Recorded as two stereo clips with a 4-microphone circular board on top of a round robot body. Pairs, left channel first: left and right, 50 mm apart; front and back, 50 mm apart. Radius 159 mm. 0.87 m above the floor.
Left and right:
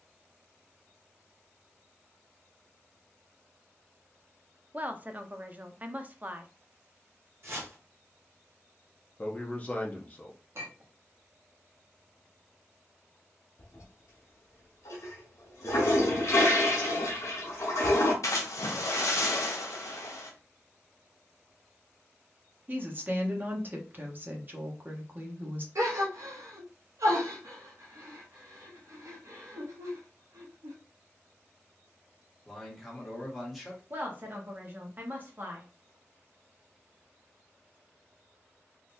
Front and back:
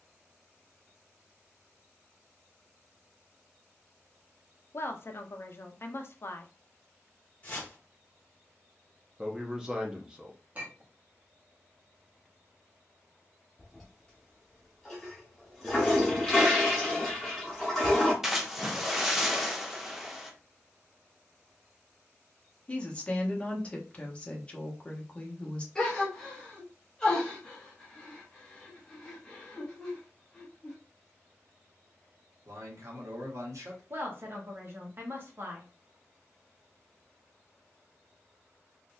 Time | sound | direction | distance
4.7 | a woman speaking | 35° right | 0.7 m
7.4 | a whoosh | 60° right | 1.7 m
9.2 | a man speaking | 120° left | 0.8 m
10.6 | a clink | 120° right | 1.1 m
13.6 | a toilet flushing | 80° left | 0.6 m
18.2 | a splash | 95° left | 0.8 m
22.7 | a woman speaking | 60° right | 1.1 m
25.8 | a gasp | 75° right | 0.8 m
32.5 | a man speaking | straight behind | 1.5 m
33.9 | a woman speaking | 140° right | 1.1 m